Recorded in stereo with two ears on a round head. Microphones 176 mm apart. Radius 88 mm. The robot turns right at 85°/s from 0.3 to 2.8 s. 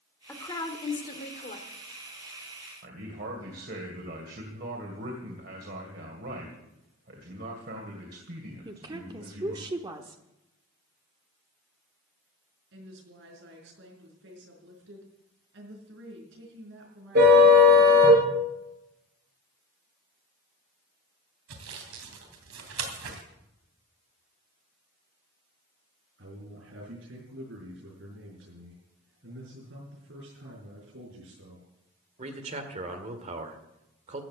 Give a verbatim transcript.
A crowd instantly collected. I need hardly say that I should not have written as I now write, had you not found it expedient. You can't guess who she was. In this wise I exclaimed with face uplifted, and the three, taking that for my... I will not have you take liberties with your name to me, and this is not the first time that I've told you so. Read the chapter on willpower.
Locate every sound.
0.3 s a woman speaking: 15° left, 1.4 m; by 1.6 s 130° left, 1.4 m
2.8 s a man speaking: 50° right (ahead or behind), 2.5 m
8.7 s a woman speaking: 20° right (ahead or behind), 0.9 m
12.7 s a woman speaking: 65° right (ahead or behind), 4.5 m
17.1 s a car horn: 50° right (ahead or behind), 4 m
21.5 s sawing: 75° right (ahead or behind), 3 m
26.2 s a man speaking: 65° right (ahead or behind), 6.5 m
32.2 s a man speaking: 35° right (ahead or behind), 1.7 m